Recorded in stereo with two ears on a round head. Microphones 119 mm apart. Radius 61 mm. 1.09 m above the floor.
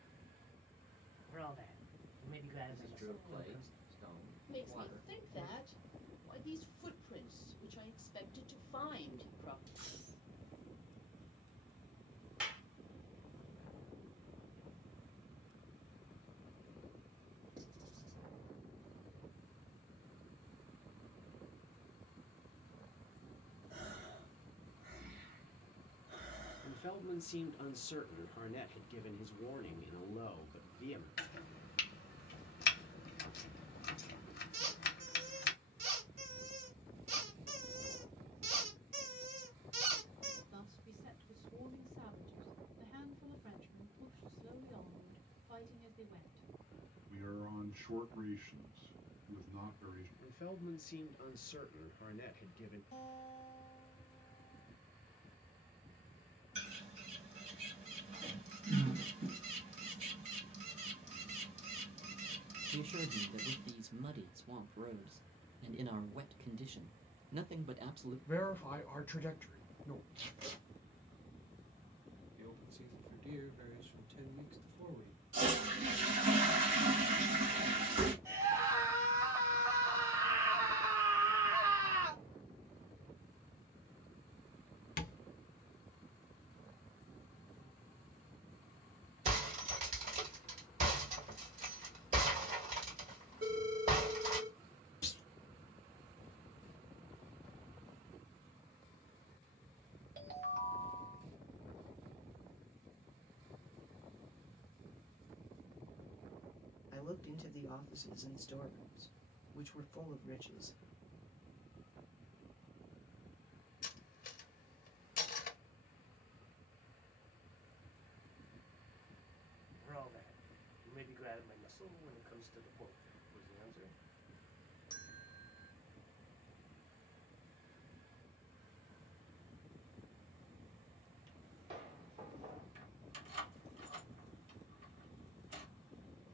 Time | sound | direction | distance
1.3 | a man speaking | 5° left (ahead or behind) | 0.8 m
2.7 | a man speaking | 55° right (ahead or behind) | 0.8 m
4.5 | a woman speaking | 35° left (ahead or behind) | 0.8 m
9.7 | a dropped coin | 40° right (ahead or behind) | 1.8 m
12.4 | a clap | 5° right (ahead or behind) | 1.2 m
17.6 | writing | 35° right (ahead or behind) | 1.1 m
23.7 | a gasp | 70° right (ahead or behind) | 1.6 m
26.6 | a man speaking | 45° left (ahead or behind) | 0.6 m
31.2 | chopping | 85° left | 0.6 m
34.5 | a squeak | 55° right (ahead or behind) | 1.5 m
40.5 | a woman speaking | 60° right (ahead or behind) | 1.5 m
47.1 | a man speaking | 70° right (ahead or behind) | 0.9 m
50.2 | a man speaking | 65° left (ahead or behind) | 0.7 m
52.9 | a guitar | 50° left (ahead or behind) | 0.8 m
56.5 | a bird | 55° right (ahead or behind) | 2 m
62.7 | a man speaking | 45° right (ahead or behind) | 0.5 m
68.3 | a man speaking | 15° left (ahead or behind) | 0.6 m
70.2 | tape being pulled | 45° right (ahead or behind) | 1.4 m
72.4 | a man speaking | 45° right (ahead or behind) | 1.2 m
75.3 | a toilet flushing | 60° right (ahead or behind) | 1.6 m
78.2 | a scream | 20° right (ahead or behind) | 0.9 m
85.0 | tapping | 75° left (ahead or behind) | 0.5 m
89.2 | breaking glass | 55° right (ahead or behind) | 1.8 m
93.4 | a phone ringing | 40° right (ahead or behind) | 1.2 m
95.0 | a clunk | 25° left (ahead or behind) | 0.9 m
100.2 | a ringtone | 70° right (ahead or behind) | 0.9 m
106.9 | a man speaking | 20° left (ahead or behind) | 1.2 m
113.8 | cutlery clinking | 70° left (ahead or behind) | 0.6 m
119.8 | a man speaking | 20° right (ahead or behind) | 1.1 m
124.9 | a bell | 30° left (ahead or behind) | 0.7 m
131.3 | footsteps | 35° right (ahead or behind) | 1.3 m
132.8 | keys jangling | 45° right (ahead or behind) | 1.5 m